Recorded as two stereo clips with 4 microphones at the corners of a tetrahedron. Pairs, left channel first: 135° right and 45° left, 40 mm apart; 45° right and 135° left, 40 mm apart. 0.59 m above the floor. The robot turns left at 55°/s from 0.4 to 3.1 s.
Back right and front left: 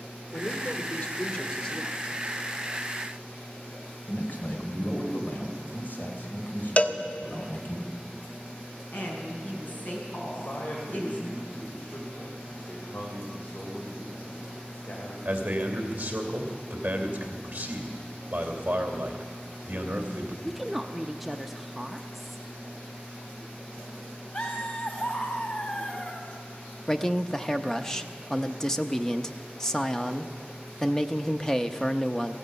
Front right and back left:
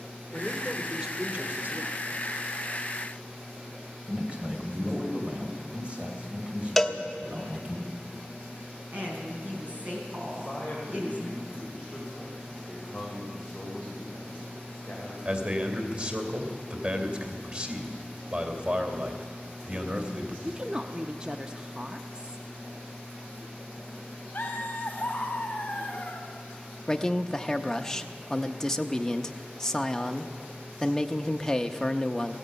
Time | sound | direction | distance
0.3 | a man speaking | 120° right | 1.5 m
4.1 | a man speaking | 165° right | 3 m
6.8 | a cowbell | 125° right | 0.9 m
8.9 | a woman speaking | 175° right | 4.5 m
10.3 | a man speaking | 130° right | 3 m
15.2 | a man speaking | 90° left | 2.5 m
20.4 | a woman speaking | 125° left | 0.6 m
24.3 | laughter | 100° right | 3.5 m
26.9 | a man speaking | 90° right | 0.6 m